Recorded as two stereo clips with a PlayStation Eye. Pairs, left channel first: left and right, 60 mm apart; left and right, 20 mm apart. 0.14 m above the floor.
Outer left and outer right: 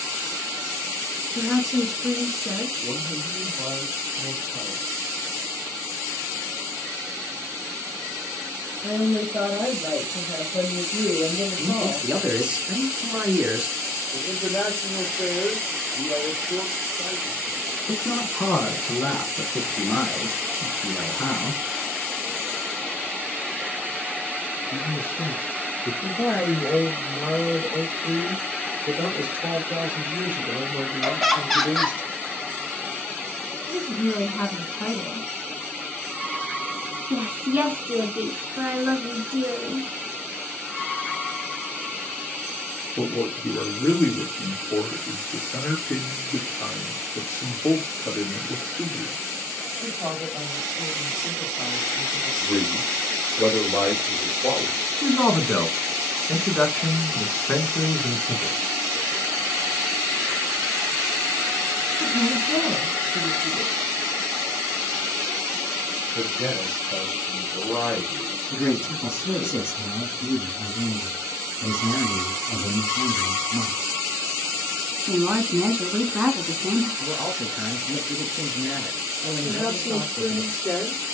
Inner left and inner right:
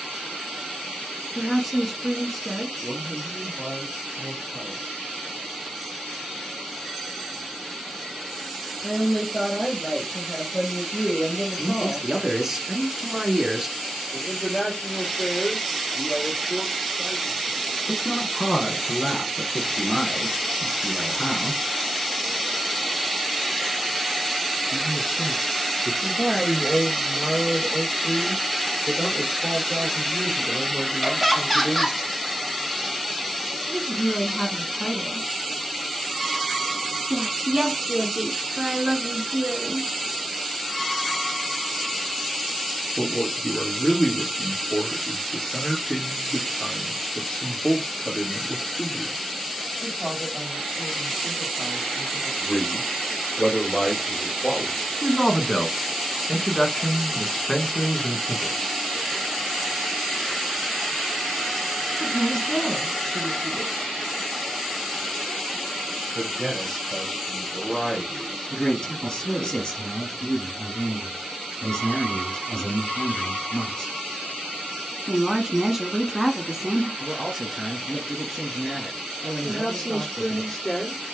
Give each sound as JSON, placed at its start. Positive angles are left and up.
{"t": 1.4, "sound": "a woman speaking", "side_deg": 0, "distance_m": 1.7}
{"t": 2.8, "sound": "a man speaking", "side_deg": 10, "distance_m": 1.4}
{"t": 8.8, "sound": "a woman speaking", "side_deg": 40, "distance_m": 3.5}
{"t": 11.6, "sound": "a man speaking", "side_deg": -20, "distance_m": 1.6}
{"t": 14.1, "sound": "a man speaking", "side_deg": 35, "distance_m": 3.5}
{"t": 17.9, "sound": "a man speaking", "side_deg": 20, "distance_m": 1.7}
{"t": 24.7, "sound": "a man speaking", "side_deg": 30, "distance_m": 1.3}
{"t": 26.0, "sound": "a woman speaking", "side_deg": 45, "distance_m": 3.0}
{"t": 28.9, "sound": "a woman speaking", "side_deg": -30, "distance_m": 2.0}
{"t": 31.0, "sound": "laughter", "side_deg": 0, "distance_m": 1.1}
{"t": 33.7, "sound": "a woman speaking", "side_deg": 15, "distance_m": 1.0}
{"t": 37.1, "sound": "a woman speaking", "side_deg": -30, "distance_m": 1.4}
{"t": 43.0, "sound": "a man speaking", "side_deg": 35, "distance_m": 2.5}
{"t": 49.8, "sound": "a woman speaking", "side_deg": 5, "distance_m": 3.5}
{"t": 52.4, "sound": "a man speaking", "side_deg": 50, "distance_m": 3.5}
{"t": 55.0, "sound": "a man speaking", "side_deg": 25, "distance_m": 1.2}
{"t": 62.0, "sound": "a woman speaking", "side_deg": 20, "distance_m": 1.1}
{"t": 66.2, "sound": "a man speaking", "side_deg": 15, "distance_m": 2.5}
{"t": 68.5, "sound": "a man speaking", "side_deg": 45, "distance_m": 4.0}
{"t": 75.1, "sound": "a woman speaking", "side_deg": -20, "distance_m": 1.0}
{"t": 77.0, "sound": "a man speaking", "side_deg": -5, "distance_m": 2.0}
{"t": 79.4, "sound": "a woman speaking", "side_deg": 30, "distance_m": 3.5}